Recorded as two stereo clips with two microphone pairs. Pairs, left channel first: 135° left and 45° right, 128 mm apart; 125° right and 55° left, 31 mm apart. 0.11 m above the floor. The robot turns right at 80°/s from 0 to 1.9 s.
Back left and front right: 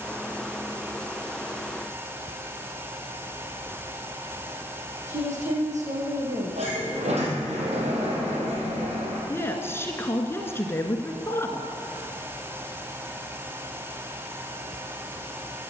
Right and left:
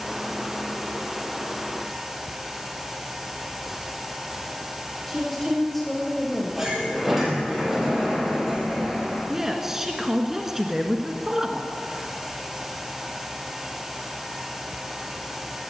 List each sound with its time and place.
5.1 s a woman speaking: 40° right, 4.5 m
6.6 s a sliding door: 25° right, 4.5 m
9.3 s a woman speaking: 110° left, 1.5 m